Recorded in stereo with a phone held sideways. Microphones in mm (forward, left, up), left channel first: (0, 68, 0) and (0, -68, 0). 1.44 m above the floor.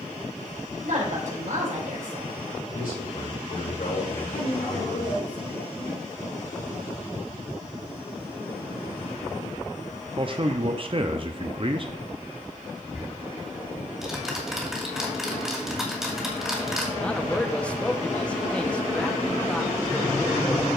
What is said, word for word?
Not above two miles, I dare say. This is pretty developed. I'll show you upstairs, if you please. Not a word was spoken as he takes crafty thought.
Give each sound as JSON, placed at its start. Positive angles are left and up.
{"t": 0.8, "sound": "a woman speaking", "side_deg": -80, "distance_m": 4.0}
{"t": 2.7, "sound": "a man speaking", "side_deg": 75, "distance_m": 2.5}
{"t": 4.3, "sound": "a woman speaking", "side_deg": 80, "distance_m": 1.0}
{"t": 10.2, "sound": "a man speaking", "side_deg": -40, "distance_m": 0.5}
{"t": 12.9, "sound": "ticking", "side_deg": -5, "distance_m": 1.9}
{"t": 17.0, "sound": "a man speaking", "side_deg": 10, "distance_m": 0.8}